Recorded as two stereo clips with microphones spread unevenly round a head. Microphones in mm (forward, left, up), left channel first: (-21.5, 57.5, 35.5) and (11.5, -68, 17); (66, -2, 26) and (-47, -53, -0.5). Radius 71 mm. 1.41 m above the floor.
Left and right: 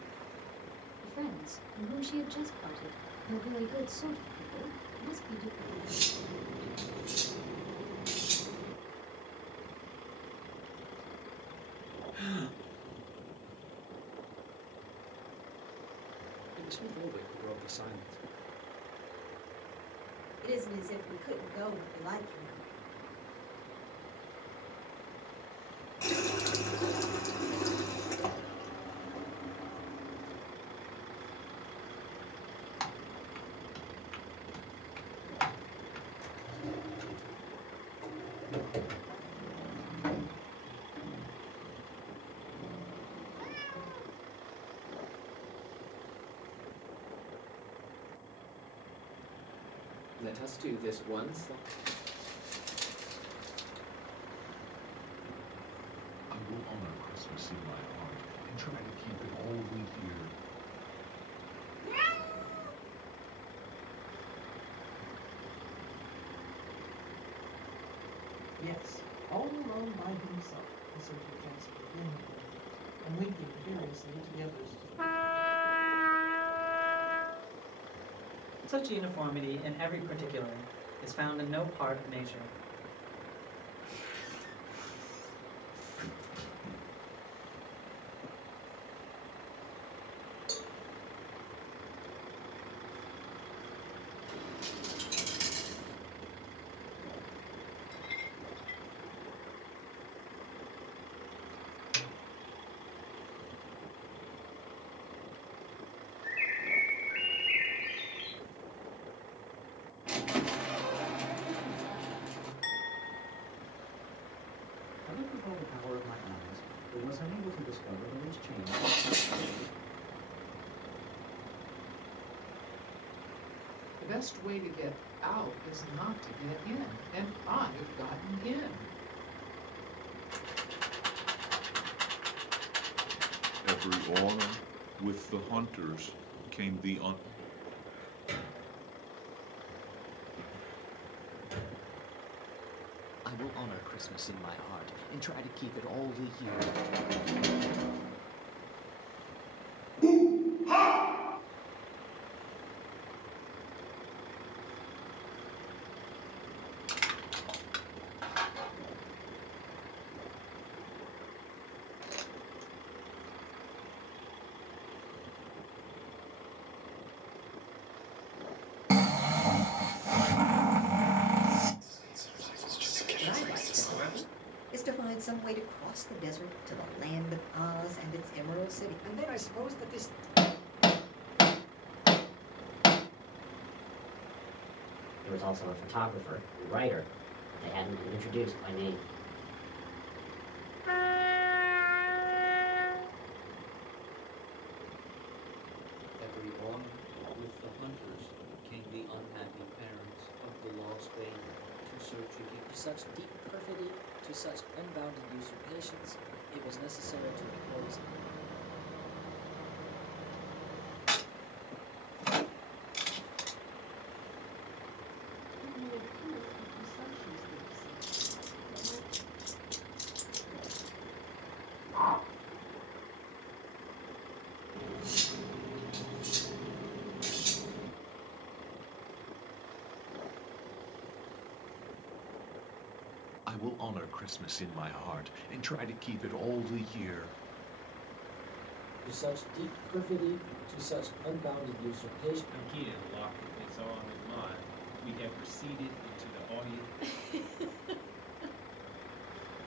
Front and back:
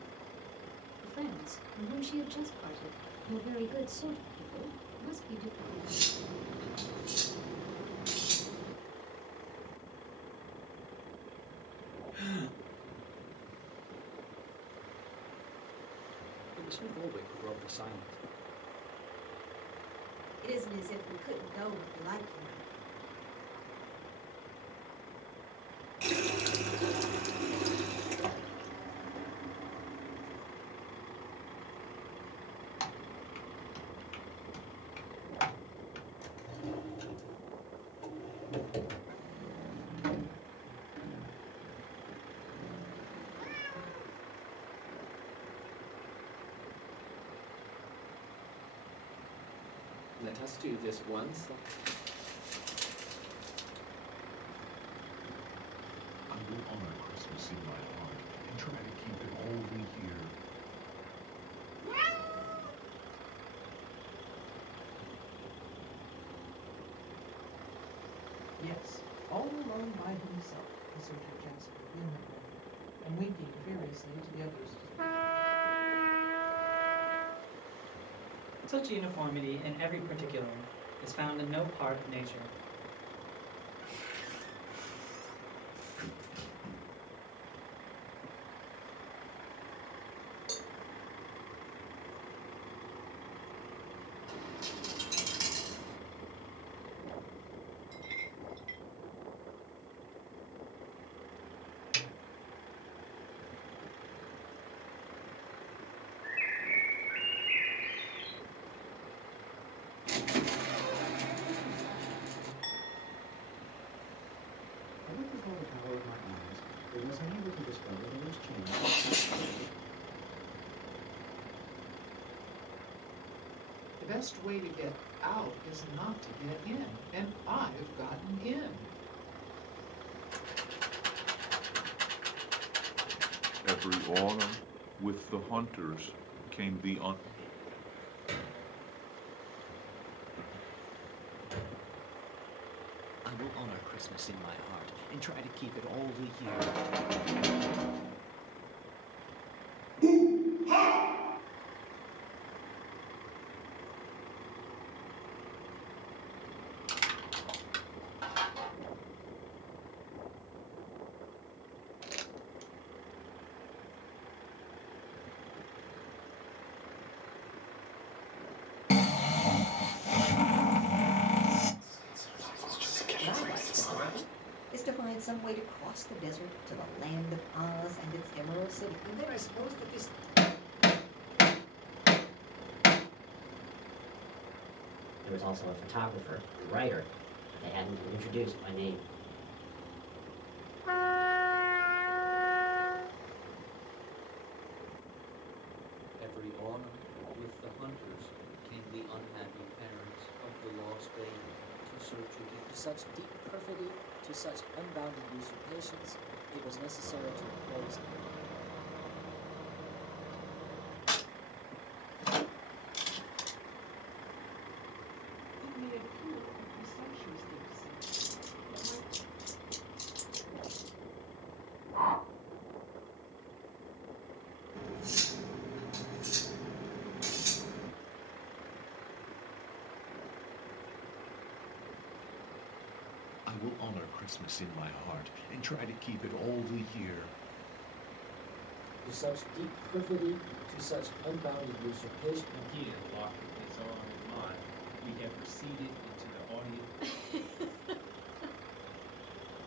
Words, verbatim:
The friends, from whom she had just parted, no very good sort of people, must be duplicated. It was Sir Goldwick who broke the silence. It isn't as if we couldn't go if we like him. Let us do this once. I will honor Christmas in my heart and try to keep it all we hear. Yes, all alone by himself, asserted Jasper vehemently, and winking furiously to the others. Such uniformity in every particular is found in no part of nature. I looked with all the power of my eyes, but was unable to discover the least change. The best way to get out is not to get in, and I've gotten in. Every autumn, with the hunters, came the un... I will honor Christmas in my heart and try to keep it all the year. What I'd like to know is to find some way to cross the desert to the land of Oz and its Emerald City. And then I suppose that this... There was also a photographer and writer, but they hadn't been introduced by name. Every autumn, with the hunters, came the unhappy parents of the lost baby to search again. To such deep perfidy, to such unbounded usurpations, it was necessary to impose... It may appear a presumptuous thing to say, but my... I will honor Christmas in my heart and try to keep it all the year. To such deep perfidy, to such unbounded usurpation. Again, locking his arm in mine, we have receded into the audience.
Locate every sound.
1.0 s a woman speaking: 130° right, 1.4 m
5.6 s cutlery clinking: 110° right, 0.5 m
12.1 s a gasp: 30° left, 1.2 m
16.6 s a man speaking: 75° right, 0.8 m
20.4 s a woman speaking: 135° right, 2.5 m
26.0 s a running tap: 160° left, 0.6 m
32.8 s typing on a keyboard: 25° left, 0.9 m
36.2 s a drawer: 20° left, 1.6 m
39.1 s a sliding door: 175° left, 0.8 m
43.3 s a cat meowing: 145° right, 2.5 m
50.2 s a man speaking: 120° right, 2 m
51.6 s crumpling: 140° right, 2.5 m
56.3 s a man speaking: 130° right, 2.5 m
61.8 s a cat meowing: 95° right, 1.7 m
68.6 s a woman speaking: 35° left, 1.1 m
75.0 s a trumpet: 165° right, 0.7 m
78.7 s a man speaking: 150° right, 2 m
83.8 s a cupboard door: 140° right, 2.5 m
90.5 s a cowbell: 125° right, 2.5 m
94.3 s a dropped coin: 95° right, 1.5 m
97.9 s a clink: 140° left, 0.6 m
101.9 s a snare drum: 120° right, 3 m
106.2 s a bird: 90° left, 0.8 m
110.1 s a squeak: 160° right, 0.5 m
112.6 s a clink: 100° left, 0.6 m
115.0 s a man speaking: 140° right, 2.5 m
118.7 s a sneeze: 15° right, 0.6 m
124.0 s a woman speaking: 125° right, 2.0 m
130.3 s a rattle: 160° right, 2 m
133.6 s a man speaking: 80° right, 0.5 m
137.2 s a cupboard door: 115° right, 1.2 m
143.2 s a man speaking: 165° left, 0.5 m
146.5 s knocking: 65° right, 0.8 m
150.0 s a shout: 170° right, 1.0 m
156.9 s crushing: 170° right, 1.2 m
162.0 s crumpling: 150° right, 0.7 m
168.9 s snoring: straight ahead, 0.5 m
171.8 s whispering: 60° right, 0.7 m
173.2 s a man speaking: 75° left, 1.0 m
179.0 s a man speaking: 15° left, 1.2 m
180.4 s hammering: 45° left, 0.5 m
185.2 s a man speaking: 150° right, 1.6 m
190.8 s a trumpet: 95° left, 0.7 m
196.2 s a man speaking: 110° right, 1.5 m
202.7 s a man speaking: 90° right, 0.7 m
207.0 s a microwave: 100° right, 1.3 m
211.1 s a crack: 25° left, 1.7 m
215.6 s a woman speaking: 135° right, 1.7 m
218.0 s chewing: 65° left, 1.4 m
221.9 s a whoosh: 145° right, 3 m
224.8 s cutlery clinking: 85° right, 0.7 m
233.5 s a man speaking: 5° left, 0.6 m
239.1 s a man speaking: 120° right, 1.5 m
242.5 s a man speaking: 155° right, 2.5 m
247.0 s a giggle: 105° right, 1.1 m